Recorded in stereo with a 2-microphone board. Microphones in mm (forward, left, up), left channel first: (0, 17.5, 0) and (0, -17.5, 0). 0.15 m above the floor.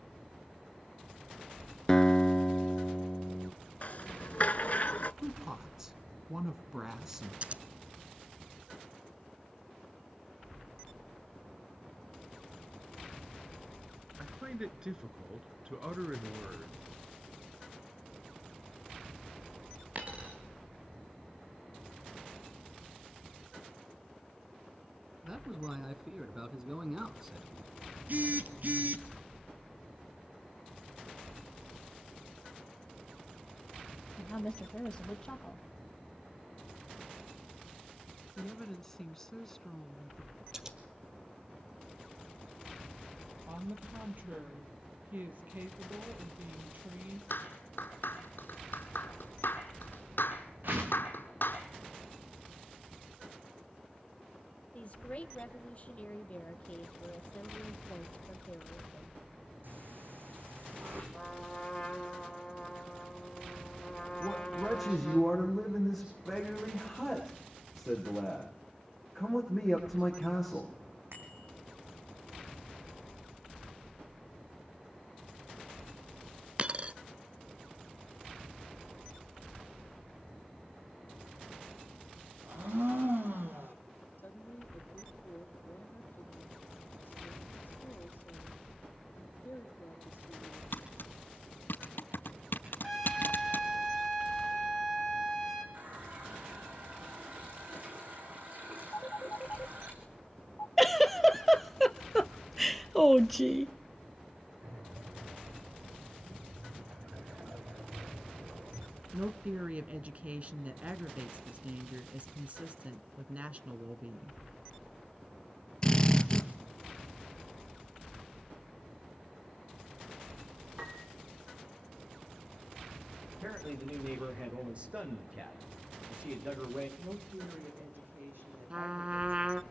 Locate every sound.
1.9 s a guitar: 20° left (ahead or behind), 1.1 m
3.8 s a rattle: 45° left (ahead or behind), 0.6 m
5.2 s a woman speaking: 15° right (ahead or behind), 1.7 m
7.4 s scissors: 40° right (ahead or behind), 0.6 m
14.2 s a man speaking: 20° right (ahead or behind), 1.8 m
19.9 s a dropped coin: 45° right (ahead or behind), 5.5 m
25.2 s a man speaking: 20° right (ahead or behind), 1.5 m
28.1 s a phone buzzing: 50° right (ahead or behind), 1.8 m
34.2 s a woman speaking: 20° left (ahead or behind), 5.5 m
38.4 s a woman speaking: 10° left (ahead or behind), 1.2 m
40.5 s scissors: 15° right (ahead or behind), 3 m
43.5 s a woman speaking: 55° right (ahead or behind), 3.5 m
47.3 s a clap: 75° left (ahead or behind), 5.5 m
50.6 s a whoosh: 65° right (ahead or behind), 6 m
54.7 s a woman speaking: 35° left (ahead or behind), 4.5 m
59.6 s breathing: 65° right (ahead or behind), 9 m
61.1 s a trumpet: centre (ahead or behind), 6 m
64.2 s a man speaking: 10° right (ahead or behind), 9 m
71.1 s a bicycle bell: 80° right, 6.5 m
76.6 s a dropped coin: 35° right (ahead or behind), 0.6 m
82.4 s a blender: 75° right (ahead or behind), 4.5 m
84.2 s a woman speaking: 75° left (ahead or behind), 5 m
90.7 s tapping: 70° left (ahead or behind), 4 m
92.8 s a trumpet: 15° right (ahead or behind), 8 m
95.7 s a running tap: 60° right (ahead or behind), 8.5 m
98.9 s a phone ringing: 75° left (ahead or behind), 2.5 m
100.8 s a giggle: centre (ahead or behind), 0.9 m
104.6 s breathing: 60° right (ahead or behind), 4.5 m
109.1 s a woman speaking: 40° right (ahead or behind), 1.4 m
115.8 s a drill: 25° left (ahead or behind), 2.5 m
120.8 s a piano: 40° right (ahead or behind), 8 m
123.3 s a man speaking: 35° right (ahead or behind), 6.5 m
127.0 s a woman speaking: 75° right (ahead or behind), 9 m
128.7 s a trumpet: 30° right (ahead or behind), 1.4 m